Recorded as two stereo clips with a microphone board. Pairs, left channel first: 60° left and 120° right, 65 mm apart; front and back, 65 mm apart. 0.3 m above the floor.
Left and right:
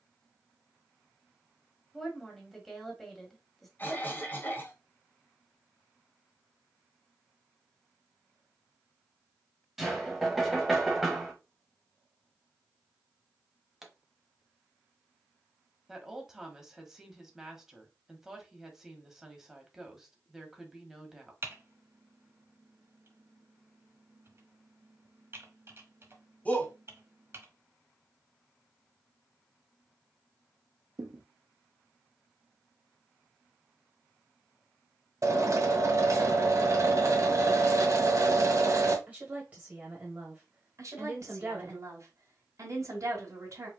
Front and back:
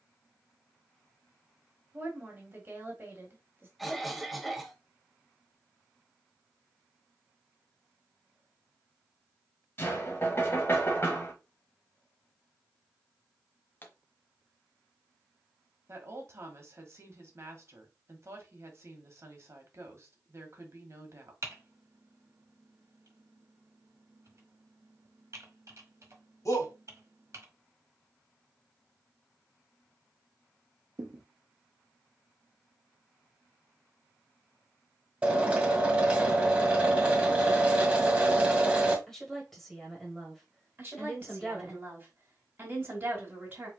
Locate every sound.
1.9 s a woman speaking: 145° left, 1.7 m
3.8 s a cough: 90° left, 1.3 m
9.8 s knocking: 35° right, 1.2 m
13.8 s a pop: 35° right, 1.0 m
15.9 s a woman speaking: 160° left, 1.4 m
21.4 s typing on a keyboard: 160° right, 1.2 m
26.4 s a shout: 5° right, 1.5 m
31.0 s a thud: 145° right, 1.0 m
35.2 s a drill: 115° right, 1.4 m
39.1 s a woman speaking: 75° right, 1.3 m
40.8 s a woman speaking: 125° right, 2 m